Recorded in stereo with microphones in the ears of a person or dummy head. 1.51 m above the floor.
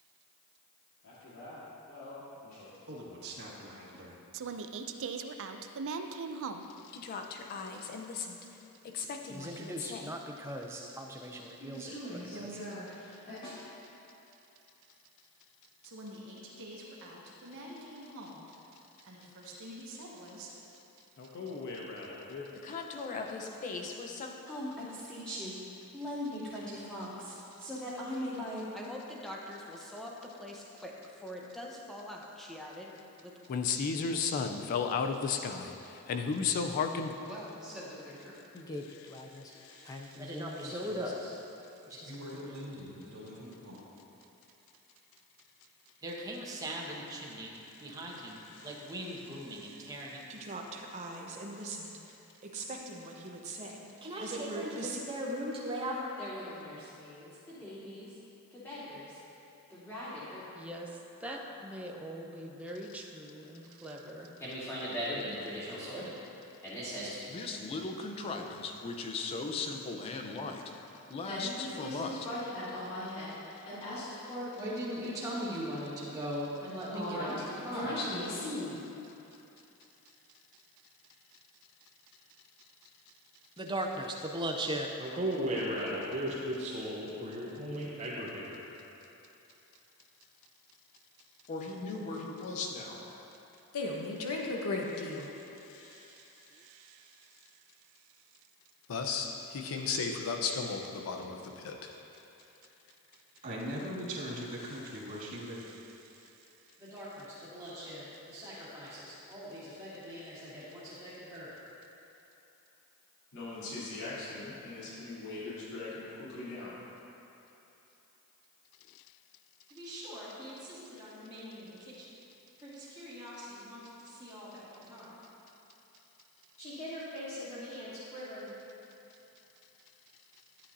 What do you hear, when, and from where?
1.0 s a man speaking: 70° left (ahead or behind), 1.9 m; by 2.8 s 40° left (ahead or behind), 1.8 m
2.9 s a man speaking: 55° right (ahead or behind), 1.8 m
4.3 s a woman speaking: 65° right (ahead or behind), 0.6 m
6.9 s a woman speaking: 55° left (ahead or behind), 0.9 m
9.3 s a man speaking: 10° right (ahead or behind), 0.6 m
11.6 s a woman speaking: 55° left (ahead or behind), 3.5 m
13.4 s a snare drum: 25° left (ahead or behind), 2 m
15.8 s a woman speaking: 65° right (ahead or behind), 1.6 m
21.2 s a man speaking: 55° left (ahead or behind), 0.9 m
22.6 s a woman speaking: 45° left (ahead or behind), 0.9 m
24.5 s a woman speaking: centre (ahead or behind), 3 m
28.7 s a woman speaking: 5° left (ahead or behind), 1.1 m
33.5 s a man speaking: 45° left (ahead or behind), 0.6 m
37.2 s a woman speaking: centre (ahead or behind), 2.5 m
38.5 s a man speaking: 20° left (ahead or behind), 0.5 m
40.2 s a woman speaking: 15° right (ahead or behind), 1.3 m
42.0 s a man speaking: 80° right, 3 m
46.0 s a man speaking: 20° right (ahead or behind), 1.4 m
50.3 s a woman speaking: 35° right (ahead or behind), 1.1 m
54.0 s a woman speaking: 25° right (ahead or behind), 1.1 m
56.2 s a woman speaking: 10° left (ahead or behind), 3.5 m
60.5 s a woman speaking: 5° right (ahead or behind), 0.6 m
64.4 s a man speaking: 15° left (ahead or behind), 3 m
67.3 s a man speaking: 35° left (ahead or behind), 0.8 m
71.2 s a woman speaking: 35° left (ahead or behind), 3.5 m
74.6 s a woman speaking: 15° right (ahead or behind), 2 m
76.9 s a woman speaking: 60° left (ahead or behind), 3.5 m
83.6 s a man speaking: 20° right (ahead or behind), 0.6 m
85.0 s a man speaking: 35° right (ahead or behind), 1.1 m
91.5 s a woman speaking: 40° left (ahead or behind), 1.4 m
93.7 s a woman speaking: 85° left, 1.1 m
98.9 s a man speaking: 75° left (ahead or behind), 0.9 m
103.4 s a man speaking: 45° right (ahead or behind), 2 m
106.8 s a man speaking: 15° right (ahead or behind), 2.5 m
113.3 s a man speaking: 80° left, 3 m
119.7 s a woman speaking: 10° right (ahead or behind), 2 m
126.6 s a woman speaking: 35° left (ahead or behind), 3 m